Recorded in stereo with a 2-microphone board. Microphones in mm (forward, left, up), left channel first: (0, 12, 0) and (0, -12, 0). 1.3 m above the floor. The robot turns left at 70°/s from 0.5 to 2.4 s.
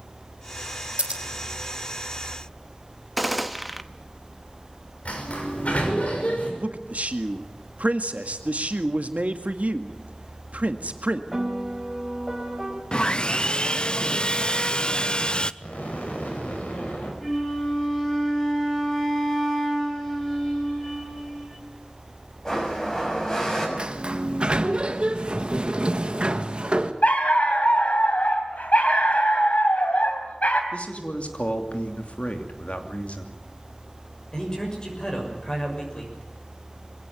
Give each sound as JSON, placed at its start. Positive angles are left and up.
{"t": 1.0, "sound": "scissors", "side_deg": -60, "distance_m": 2.5}
{"t": 3.2, "sound": "a gunshot", "side_deg": -5, "distance_m": 1.1}
{"t": 5.0, "sound": "a sliding door", "side_deg": 70, "distance_m": 6.0}
{"t": 6.6, "sound": "a man speaking", "side_deg": -75, "distance_m": 1.9}
{"t": 11.3, "sound": "a piano", "side_deg": -5, "distance_m": 5.5}
{"t": 12.9, "sound": "sawing", "side_deg": 45, "distance_m": 0.6}
{"t": 15.6, "sound": "an explosion", "side_deg": 80, "distance_m": 6.5}
{"t": 17.2, "sound": "a flute", "side_deg": 15, "distance_m": 8.0}
{"t": 22.4, "sound": "a blender", "side_deg": 25, "distance_m": 6.5}
{"t": 23.8, "sound": "a sliding door", "side_deg": -40, "distance_m": 1.4}
{"t": 27.0, "sound": "a dog barking", "side_deg": 70, "distance_m": 2.5}
{"t": 30.7, "sound": "a man speaking", "side_deg": 65, "distance_m": 3.0}
{"t": 34.3, "sound": "a man speaking", "side_deg": 35, "distance_m": 6.5}